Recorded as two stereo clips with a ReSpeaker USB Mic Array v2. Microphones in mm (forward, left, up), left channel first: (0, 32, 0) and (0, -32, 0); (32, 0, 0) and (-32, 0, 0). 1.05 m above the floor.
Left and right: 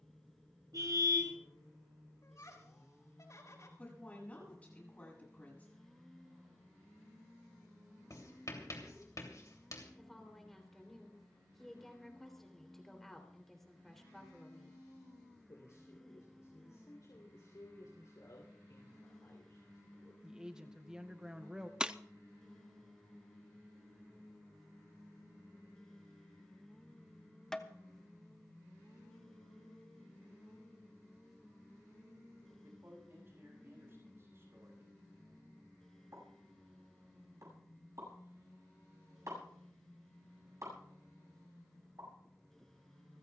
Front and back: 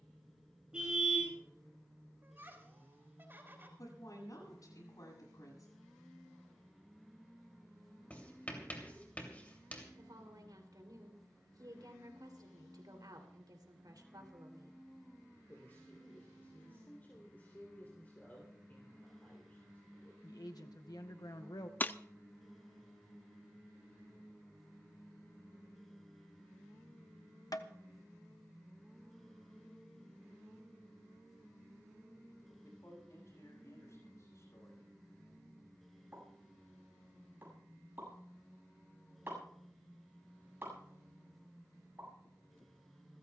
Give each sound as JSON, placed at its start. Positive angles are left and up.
{"t": 0.7, "sound": "a car horn", "azimuth_deg": -105, "distance_m": 8.0}
{"t": 2.2, "sound": "laughter", "azimuth_deg": 125, "distance_m": 4.5}
{"t": 3.8, "sound": "a woman speaking", "azimuth_deg": 25, "distance_m": 8.5}
{"t": 8.1, "sound": "writing", "azimuth_deg": 65, "distance_m": 3.0}
{"t": 10.0, "sound": "a woman speaking", "azimuth_deg": 175, "distance_m": 3.5}
{"t": 15.5, "sound": "a man speaking", "azimuth_deg": 60, "distance_m": 3.5}
{"t": 20.2, "sound": "a woman speaking", "azimuth_deg": -10, "distance_m": 0.9}
{"t": 21.8, "sound": "breaking glass", "azimuth_deg": -25, "distance_m": 0.5}
{"t": 27.5, "sound": "tapping", "azimuth_deg": 10, "distance_m": 0.9}
{"t": 32.6, "sound": "a man speaking", "azimuth_deg": -40, "distance_m": 8.0}
{"t": 36.1, "sound": "a pop", "azimuth_deg": -125, "distance_m": 8.0}